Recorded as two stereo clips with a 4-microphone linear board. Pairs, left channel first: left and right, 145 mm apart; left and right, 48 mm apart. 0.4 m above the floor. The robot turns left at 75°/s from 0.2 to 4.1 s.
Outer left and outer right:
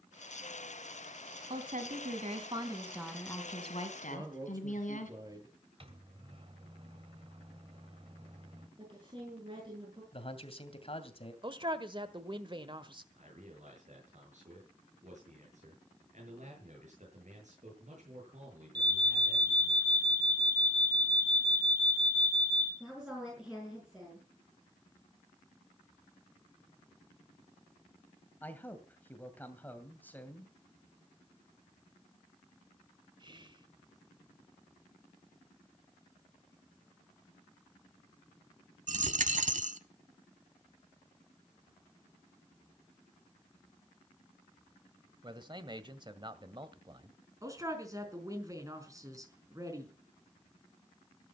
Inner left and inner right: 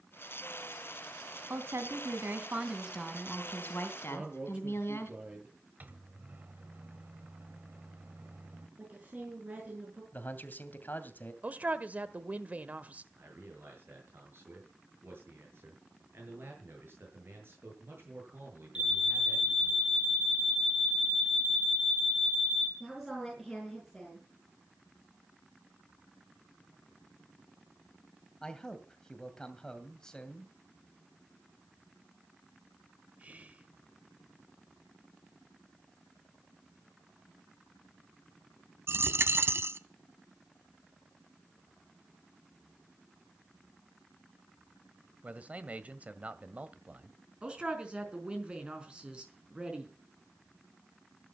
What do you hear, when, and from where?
1.5 s a woman speaking: 60° right, 4 m; by 5.1 s 105° left, 4 m
4.1 s a man speaking: 30° right (ahead or behind), 9 m
5.8 s a microwave: 45° right (ahead or behind), 2 m
8.8 s a woman speaking: 40° right (ahead or behind), 6 m
10.1 s a man speaking: 40° left (ahead or behind), 2.5 m
11.4 s a man speaking: 35° right (ahead or behind), 1.4 m
13.1 s a man speaking: 60° right (ahead or behind), 7.5 m
18.8 s an alarm: 30° right (ahead or behind), 3 m
22.8 s a woman speaking: 5° right (ahead or behind), 5.5 m
28.4 s a man speaking: 15° left (ahead or behind), 2.5 m
33.2 s whispering: 35° right (ahead or behind), 2 m
38.9 s a dropped coin: 65° right (ahead or behind), 0.8 m
45.2 s a man speaking: 35° right (ahead or behind), 1.5 m
47.4 s a man speaking: 25° right (ahead or behind), 5 m